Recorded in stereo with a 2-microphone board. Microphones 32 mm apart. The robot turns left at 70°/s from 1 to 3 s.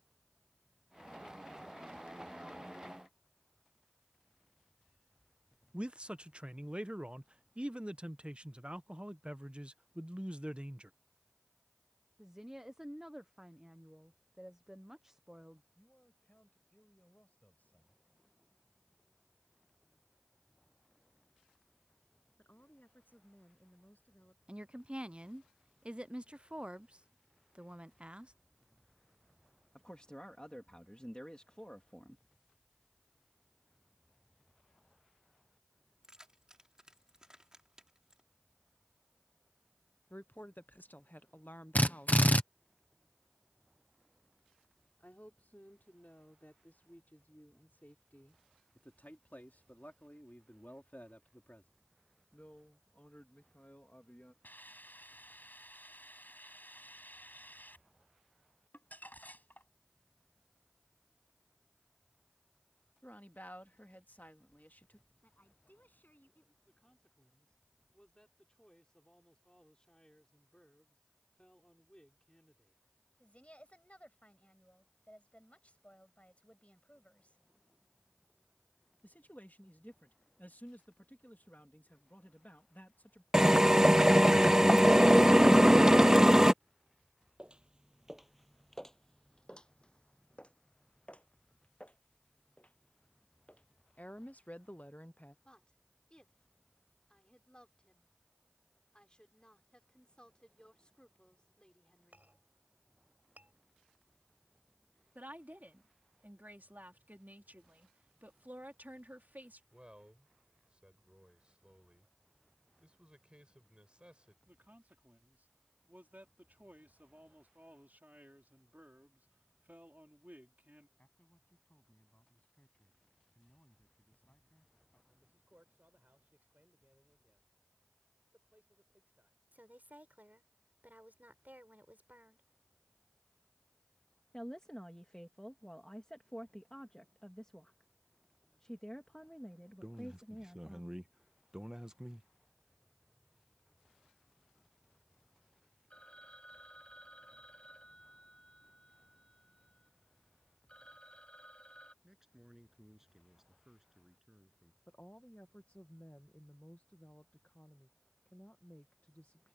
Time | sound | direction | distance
5.7 | a man speaking | 35° right (ahead or behind) | ?
12.2 | a woman speaking | 15° right (ahead or behind) | ?
15.8 | a man speaking | 65° left (ahead or behind) | ?
22.4 | a woman speaking | 80° left | ?
24.5 | a woman speaking | 35° right (ahead or behind) | ?
29.8 | a man speaking | 30° left (ahead or behind) | ?
36.0 | keys jangling | 25° right (ahead or behind) | ?
40.1 | a woman speaking | 85° left | ?
41.8 | a drill | 60° left (ahead or behind) | ?
45.0 | a woman speaking | 70° left (ahead or behind) | ?
48.8 | a man speaking | 70° left (ahead or behind) | ?
52.3 | a man speaking | 60° left (ahead or behind) | ?
54.4 | a hiss | 85° left | ?
58.7 | crumpling | 70° left (ahead or behind) | ?
63.0 | a woman speaking | 70° left (ahead or behind) | ?
65.2 | a woman speaking | 75° left (ahead or behind) | ?
66.6 | a man speaking | 25° left (ahead or behind) | ?
73.2 | a woman speaking | 45° left (ahead or behind) | ?
79.0 | a man speaking | 75° left (ahead or behind) | ?
83.3 | a drill | 20° right (ahead or behind) | ?
87.4 | footsteps | 35° right (ahead or behind) | ?
94.0 | a woman speaking | 55° left (ahead or behind) | ?
95.5 | a woman speaking | 30° left (ahead or behind) | ?
102.1 | a clink | 75° right (ahead or behind) | ?
105.2 | a woman speaking | 80° right | ?
109.7 | a man speaking | 35° right (ahead or behind) | ?
114.5 | a man speaking | 70° right (ahead or behind) | ?
121.0 | a man speaking | 60° left (ahead or behind) | ?
125.1 | a man speaking | 75° right (ahead or behind) | ?
129.5 | a woman speaking | 70° right (ahead or behind) | ?
134.3 | a woman speaking | 25° left (ahead or behind) | ?
139.8 | a man speaking | 20° right (ahead or behind) | ?
145.9 | a phone ringing | 35° left (ahead or behind) | ?
152.0 | a man speaking | 15° right (ahead or behind) | ?
154.9 | a woman speaking | 65° left (ahead or behind) | ?